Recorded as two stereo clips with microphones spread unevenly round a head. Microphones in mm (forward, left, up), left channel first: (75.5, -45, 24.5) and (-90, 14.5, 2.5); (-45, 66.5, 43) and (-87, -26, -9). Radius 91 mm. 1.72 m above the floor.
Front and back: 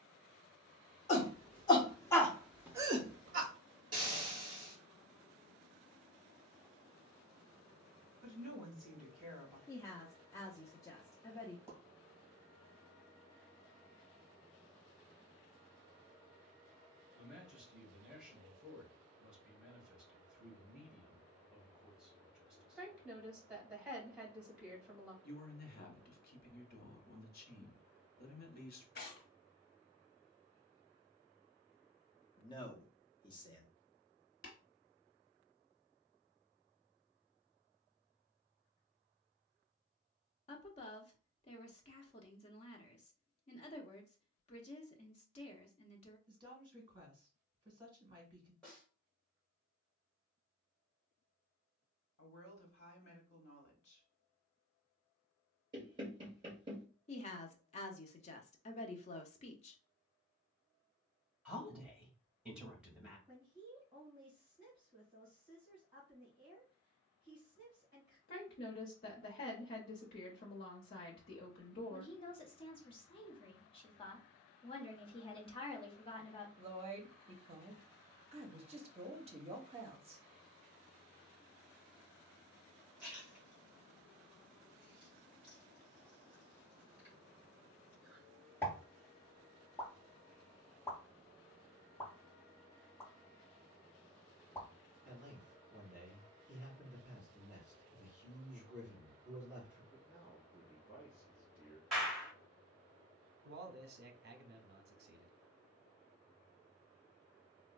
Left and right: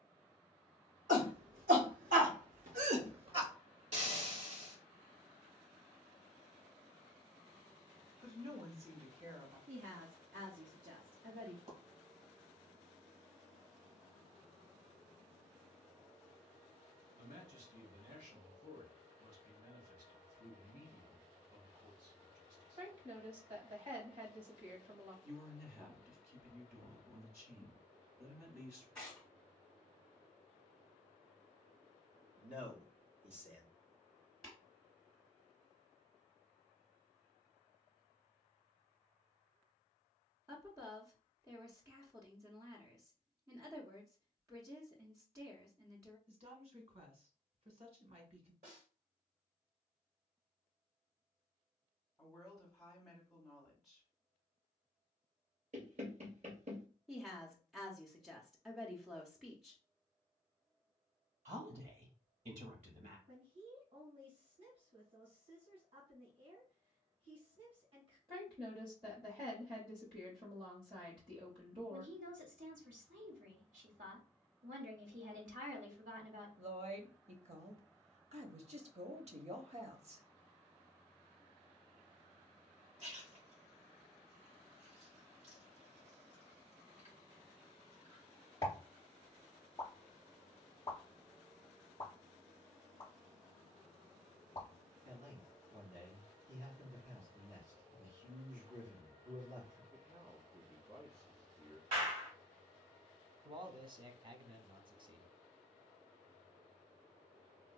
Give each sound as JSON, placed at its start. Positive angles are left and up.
{"t": 1.1, "sound": "a shout", "azimuth_deg": -65, "distance_m": 1.2}
{"t": 3.9, "sound": "frying", "azimuth_deg": -130, "distance_m": 1.8}
{"t": 8.2, "sound": "a woman speaking", "azimuth_deg": -115, "distance_m": 2.5}
{"t": 9.7, "sound": "a woman speaking", "azimuth_deg": -80, "distance_m": 0.5}
{"t": 11.7, "sound": "a pop", "azimuth_deg": -120, "distance_m": 1.5}
{"t": 17.1, "sound": "a man speaking", "azimuth_deg": -115, "distance_m": 2.0}
{"t": 22.8, "sound": "a woman speaking", "azimuth_deg": -115, "distance_m": 1.8}
{"t": 25.2, "sound": "a man speaking", "azimuth_deg": -15, "distance_m": 0.9}
{"t": 28.9, "sound": "tearing paper", "azimuth_deg": 0, "distance_m": 1.0}
{"t": 32.4, "sound": "a man speaking", "azimuth_deg": -60, "distance_m": 0.7}
{"t": 34.4, "sound": "tapping", "azimuth_deg": -5, "distance_m": 1.6}
{"t": 40.5, "sound": "a woman speaking", "azimuth_deg": -20, "distance_m": 0.6}
{"t": 46.3, "sound": "a woman speaking", "azimuth_deg": -130, "distance_m": 1.5}
{"t": 48.6, "sound": "a snare drum", "azimuth_deg": -105, "distance_m": 1.8}
{"t": 52.2, "sound": "a woman speaking", "azimuth_deg": -10, "distance_m": 1.2}
{"t": 55.7, "sound": "knocking", "azimuth_deg": -135, "distance_m": 2.0}
{"t": 57.1, "sound": "a woman speaking", "azimuth_deg": 0, "distance_m": 0.5}
{"t": 61.5, "sound": "a woman speaking", "azimuth_deg": -115, "distance_m": 1.5}
{"t": 63.3, "sound": "a woman speaking", "azimuth_deg": -125, "distance_m": 1.6}
{"t": 68.3, "sound": "a woman speaking", "azimuth_deg": -60, "distance_m": 0.9}
{"t": 71.9, "sound": "a woman speaking", "azimuth_deg": -75, "distance_m": 1.1}
{"t": 76.6, "sound": "a woman speaking", "azimuth_deg": -145, "distance_m": 0.8}
{"t": 83.0, "sound": "a splash", "azimuth_deg": -120, "distance_m": 2.0}
{"t": 88.6, "sound": "a pop", "azimuth_deg": 50, "distance_m": 0.7}
{"t": 95.0, "sound": "a man speaking", "azimuth_deg": -115, "distance_m": 2.5}
{"t": 99.9, "sound": "a man speaking", "azimuth_deg": -125, "distance_m": 2.5}
{"t": 101.9, "sound": "a clap", "azimuth_deg": -110, "distance_m": 2.0}
{"t": 103.5, "sound": "a man speaking", "azimuth_deg": -165, "distance_m": 0.7}